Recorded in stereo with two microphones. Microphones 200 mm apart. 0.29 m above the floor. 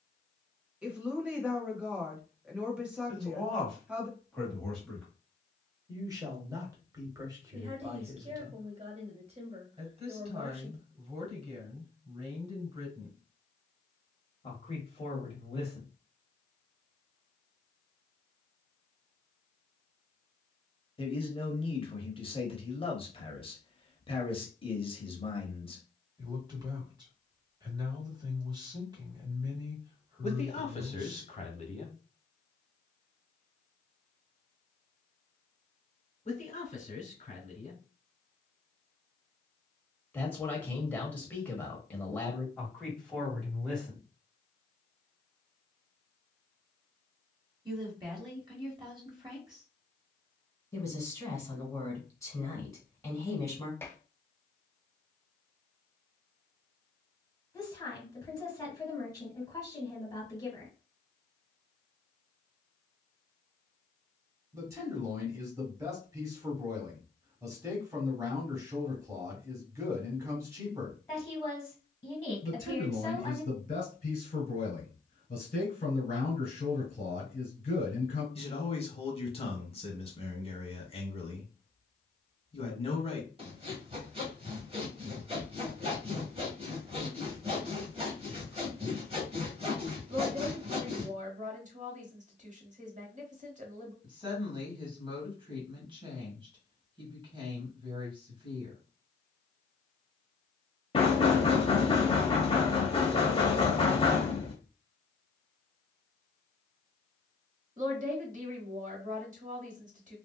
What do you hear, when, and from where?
0.8 s a woman speaking: 5° right (ahead or behind), 1.3 m
3.1 s a man speaking: 5° left (ahead or behind), 1.6 m
5.9 s a man speaking: 20° right (ahead or behind), 1.1 m
7.5 s a woman speaking: 30° right (ahead or behind), 1.4 m
9.8 s a woman speaking: 30° right (ahead or behind), 1.7 m
14.4 s a man speaking: 30° left (ahead or behind), 1.0 m
21.0 s a man speaking: 30° left (ahead or behind), 1.0 m
26.2 s a man speaking: 20° right (ahead or behind), 1.7 m
30.2 s a man speaking: 35° left (ahead or behind), 1.1 m
36.2 s a man speaking: 40° left (ahead or behind), 1.8 m
40.1 s a man speaking: 10° left (ahead or behind), 1.1 m
42.6 s a man speaking: 5° left (ahead or behind), 1.8 m
47.6 s a woman speaking: 25° right (ahead or behind), 1.4 m
50.7 s a woman speaking: 15° left (ahead or behind), 1.8 m
53.8 s dishes clattering: 10° left (ahead or behind), 0.7 m
57.5 s a woman speaking: 20° left (ahead or behind), 2.5 m
64.5 s a man speaking: 15° right (ahead or behind), 1.6 m
71.1 s a woman speaking: 15° left (ahead or behind), 2.0 m
72.4 s a man speaking: 35° left (ahead or behind), 1.8 m
78.3 s a man speaking: 30° left (ahead or behind), 1.2 m
83.4 s sawing: 30° right (ahead or behind), 1.7 m
90.1 s a woman speaking: 40° right (ahead or behind), 1.1 m
94.0 s a woman speaking: 25° right (ahead or behind), 2 m
100.9 s knocking: 30° left (ahead or behind), 1.0 m
107.8 s a woman speaking: 40° right (ahead or behind), 1.1 m